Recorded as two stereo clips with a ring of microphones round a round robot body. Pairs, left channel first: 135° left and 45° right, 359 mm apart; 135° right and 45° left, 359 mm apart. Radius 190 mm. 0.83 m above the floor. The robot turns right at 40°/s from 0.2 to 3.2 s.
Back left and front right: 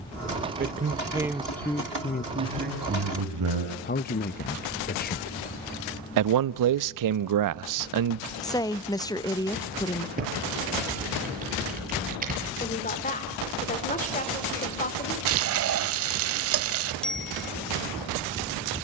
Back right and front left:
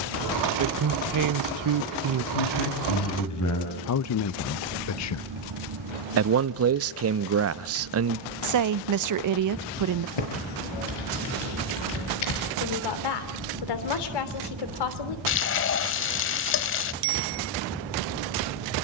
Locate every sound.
0.6 s a man speaking: 10° left, 0.7 m; by 2.2 s 75° left, 0.7 m
2.3 s a man speaking: 125° right, 5.5 m; by 3.8 s 90° right, 5.5 m
3.9 s a man speaking: 165° right, 0.7 m
6.2 s a man speaking: 5° right, 0.8 m
8.4 s a woman speaking: 60° left, 0.7 m
10.2 s typing on a keyboard: 115° right, 7 m
12.6 s a woman speaking: 155° right, 3 m
15.3 s frying: 85° right, 0.8 m
17.0 s a bicycle bell: 45° left, 2.5 m